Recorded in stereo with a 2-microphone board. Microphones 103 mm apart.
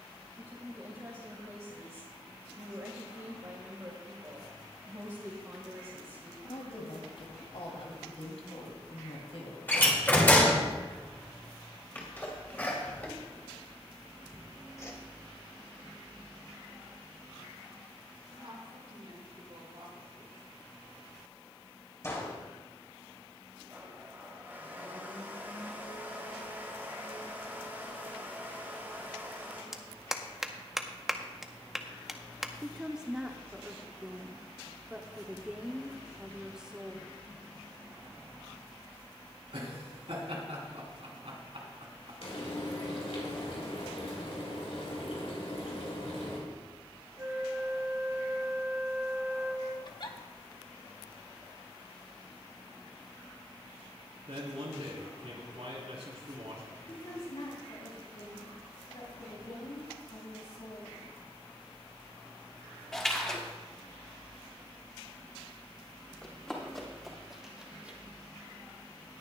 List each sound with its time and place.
0.4 s a woman speaking: 35° right (ahead or behind), 1.7 m
6.4 s a woman speaking: 70° left (ahead or behind), 2.5 m
9.7 s a door slam: 15° left (ahead or behind), 2 m
11.9 s a sneeze: 20° left (ahead or behind), 1.8 m
14.8 s a whoosh: 30° left (ahead or behind), 1.7 m
18.3 s a woman speaking: 65° right (ahead or behind), 5.5 m
22.0 s a gunshot: 30° left (ahead or behind), 3.5 m
23.7 s a blender: 20° right (ahead or behind), 3 m
29.7 s a clap: 5° right (ahead or behind), 0.8 m
32.6 s a woman speaking: 10° right (ahead or behind), 0.7 m
39.5 s laughter: 70° right (ahead or behind), 3.5 m
42.2 s frying: 70° left (ahead or behind), 4 m
47.2 s a flute: 30° right (ahead or behind), 1.1 m
49.9 s a giggle: 50° left (ahead or behind), 0.9 m
54.3 s a man speaking: 75° right (ahead or behind), 3.5 m
56.9 s a woman speaking: 60° left (ahead or behind), 5.5 m
62.9 s a splash: 5° left (ahead or behind), 1.8 m
66.2 s running footsteps: 10° left (ahead or behind), 3.5 m; by 68.0 s 15° right (ahead or behind), 2.5 m